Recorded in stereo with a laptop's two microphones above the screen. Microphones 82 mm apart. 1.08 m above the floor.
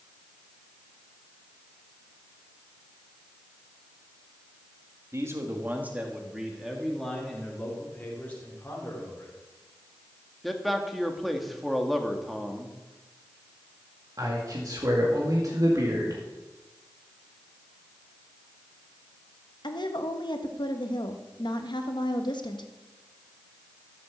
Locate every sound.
5.1 s a man speaking: 40° right (ahead or behind), 1.6 m; by 9.4 s 30° left (ahead or behind), 3 m
10.4 s a man speaking: centre (ahead or behind), 2 m
14.2 s a man speaking: 50° right (ahead or behind), 2 m
19.6 s a woman speaking: 70° left (ahead or behind), 1.5 m